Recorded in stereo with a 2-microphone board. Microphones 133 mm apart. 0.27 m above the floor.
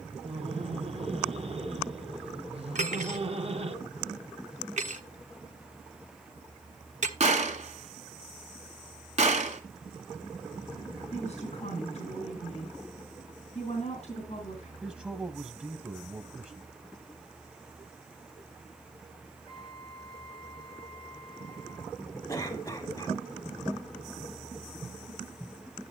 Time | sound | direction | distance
0.2 | laughter | 50° right (ahead or behind) | 1.9 m
2.8 | cutlery clinking | 70° right (ahead or behind) | 1.3 m
7.2 | a gunshot | 60° right (ahead or behind) | 2.5 m
11.1 | a woman speaking | 55° left (ahead or behind) | 3.5 m
14.8 | a man speaking | 10° right (ahead or behind) | 1.0 m
19.5 | a flute | 35° left (ahead or behind) | 5 m
22.3 | a cough | 25° left (ahead or behind) | 1.9 m